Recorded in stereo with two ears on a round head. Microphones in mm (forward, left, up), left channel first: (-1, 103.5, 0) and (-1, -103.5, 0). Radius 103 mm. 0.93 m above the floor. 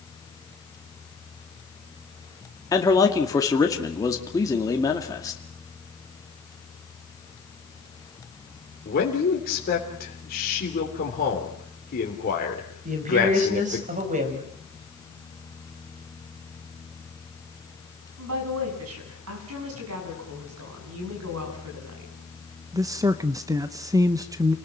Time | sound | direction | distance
2.7 | a man speaking | 15° left (ahead or behind) | 2 m
8.8 | a man speaking | 40° left (ahead or behind) | 3.5 m
12.8 | a woman speaking | 35° right (ahead or behind) | 4.5 m
18.2 | a woman speaking | 70° right (ahead or behind) | 6.5 m
22.7 | a man speaking | 15° right (ahead or behind) | 0.8 m